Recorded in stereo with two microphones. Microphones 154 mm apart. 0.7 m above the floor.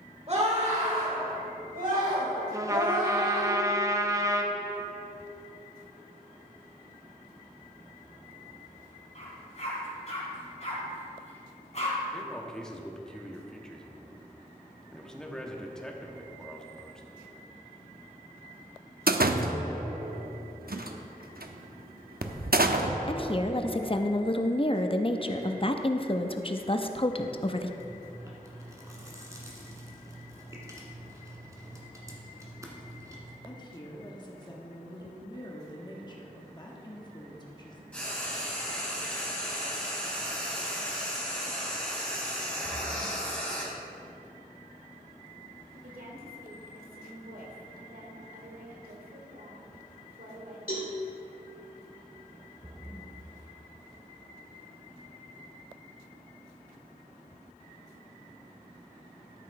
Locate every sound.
0.3 s a scream: 45° right (ahead or behind), 2.5 m; by 3.5 s 80° right, 4.5 m
2.5 s a trumpet: 20° right (ahead or behind), 0.6 m
9.2 s a dog barking: 45° left (ahead or behind), 2.5 m
12.1 s a man speaking: 5° left (ahead or behind), 1.0 m
19.1 s a door slam: 80° right, 0.6 m
23.1 s a woman speaking: 35° left (ahead or behind), 0.5 m
27.8 s chewing: 20° right (ahead or behind), 1.3 m
33.5 s a woman speaking: 30° left (ahead or behind), 1.0 m
37.9 s frying: 5° left (ahead or behind), 3 m
42.6 s a splash: 15° right (ahead or behind), 2.5 m
45.7 s a woman speaking: 75° right (ahead or behind), 1.9 m
50.7 s a cowbell: 70° left (ahead or behind), 2.0 m
52.6 s a splash: 10° right (ahead or behind), 1.1 m